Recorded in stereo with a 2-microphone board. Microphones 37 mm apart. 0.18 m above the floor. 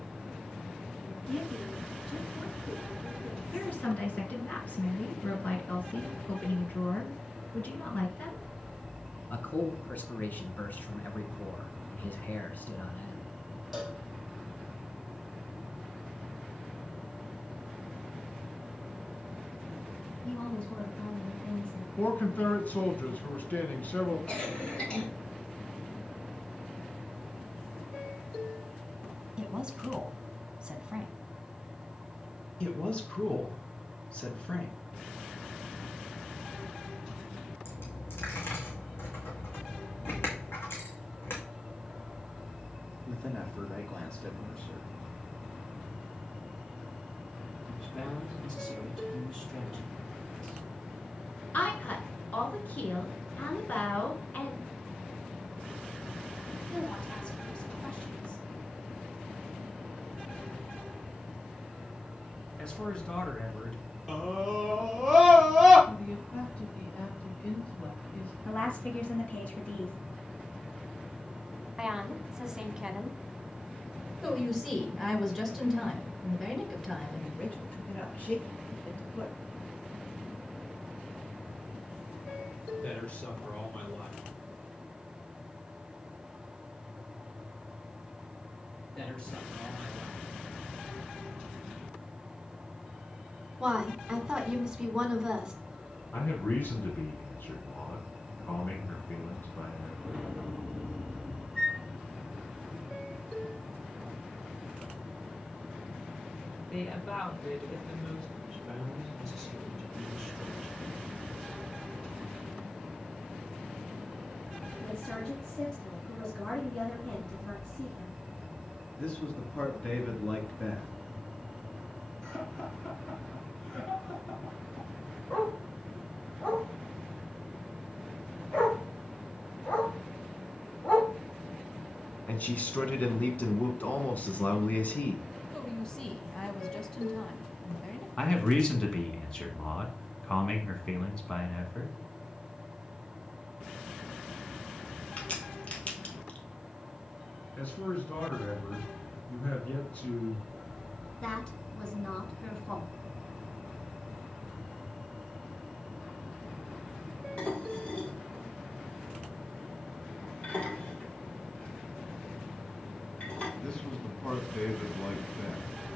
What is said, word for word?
Here are some dissected maps, Mary, replied Elsie, opening a drawer. Would you not like them? A cold perspiration burst from every pore, and his hair stood on end. You always would have done the things. Four Confederate soldiers who were standing several... It was cruel, said Frank. It was cruel, said Frank. With an effort, I glanced at Mercer. It was found necessary to use strategy. I cut all the keel and the bow and... You'll want to ask me some questions. As far as daughter, Edward. Uh, the effect of the active intellect is... The last figures on the page were these. Ayan, says Saint Kevin. So you see, I was just in time, in the very nick of time, when Rachel took it out, shaking it at the foot. Better suffer all my life. Better suffer all my life. Why, I thought you must be one of us. I have reason to be, answered Maud, calming her feelings by an effort. They abounded in the most found necessary to use strategy. The Sergeant Sitzler, who was guarding the other end, did not see him. This was the part David liked best. And she strutted and leaped and whooped almost as loudly as he. So you see, I was just in time. I have reason to be, answered Maud, calming her feelings by an effort. As for his daughter, Edward, you have yet to... That was not her fault. This was the part David liked best.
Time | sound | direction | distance
1.0 | a woman speaking | 25° left (ahead or behind) | 6 m
3.5 | a woman speaking | 45° left (ahead or behind) | 3 m
9.3 | a man speaking | 50° left (ahead or behind) | 1.5 m
13.7 | a cowbell | 5° right (ahead or behind) | 1.9 m
20.2 | a woman speaking | 30° left (ahead or behind) | 1.4 m
22.0 | a man speaking | 45° left (ahead or behind) | 1.5 m
24.3 | a cough | 25° left (ahead or behind) | 2.5 m
29.4 | a woman speaking | 30° right (ahead or behind) | 1.4 m
32.6 | a woman speaking | 30° left (ahead or behind) | 2 m
37.6 | a dropped coin | 85° left | 2.5 m
43.0 | a man speaking | 10° left (ahead or behind) | 5 m
47.7 | a man speaking | 5° left (ahead or behind) | 4.5 m
51.5 | a woman speaking | 45° left (ahead or behind) | 2 m
56.7 | a woman speaking | 20° left (ahead or behind) | 4.5 m
62.6 | a man speaking | 20° left (ahead or behind) | 1.6 m
64.1 | a scream | centre (ahead or behind) | 3.5 m
65.9 | a woman speaking | 30° left (ahead or behind) | 4 m
68.5 | a woman speaking | 35° left (ahead or behind) | 2.5 m
71.8 | a woman speaking | 20° right (ahead or behind) | 1.0 m
74.2 | a woman speaking | 10° left (ahead or behind) | 3 m
77.4 | a man speaking | 45° left (ahead or behind) | 3.5 m
82.8 | a man speaking | 35° left (ahead or behind) | 3.5 m
89.0 | a man speaking | 20° left (ahead or behind) | 4 m
93.6 | a woman speaking | 15° right (ahead or behind) | 1.5 m
96.1 | a man speaking | 60° left (ahead or behind) | 2.0 m
100.0 | an explosion | 15° right (ahead or behind) | 4.5 m
101.5 | a flute | 15° left (ahead or behind) | 4.5 m
106.7 | a woman speaking | 25° left (ahead or behind) | 4 m
108.4 | a man speaking | 5° left (ahead or behind) | 4.5 m
114.8 | a woman speaking | 20° left (ahead or behind) | 2 m
119.0 | a man speaking | 25° left (ahead or behind) | 2 m
122.2 | laughter | 15° left (ahead or behind) | 4.5 m
125.3 | a dog barking | 40° left (ahead or behind) | 4 m
132.3 | a man speaking | 45° left (ahead or behind) | 1.4 m
135.5 | a woman speaking | 15° left (ahead or behind) | 1.1 m
138.2 | a man speaking | 20° left (ahead or behind) | 1.5 m
145.2 | a crack | 35° left (ahead or behind) | 1.9 m
147.6 | a man speaking | 35° left (ahead or behind) | 2.5 m
151.2 | a woman speaking | 20° left (ahead or behind) | 2 m
157.4 | dishes clattering | 35° left (ahead or behind) | 3.5 m
163.6 | a man speaking | 20° left (ahead or behind) | 1.3 m